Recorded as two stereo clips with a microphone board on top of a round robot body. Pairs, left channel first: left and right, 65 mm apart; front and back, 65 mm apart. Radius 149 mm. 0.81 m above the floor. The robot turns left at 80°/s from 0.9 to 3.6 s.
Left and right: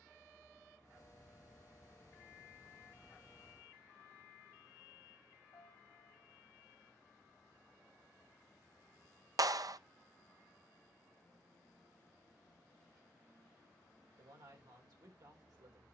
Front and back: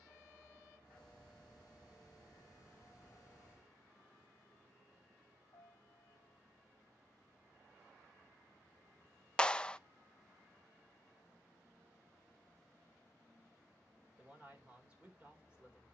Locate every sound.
5.5 s a piano: 40° left, 1.0 m
9.4 s a clap: 75° right, 0.6 m
14.2 s a man speaking: 110° right, 3.5 m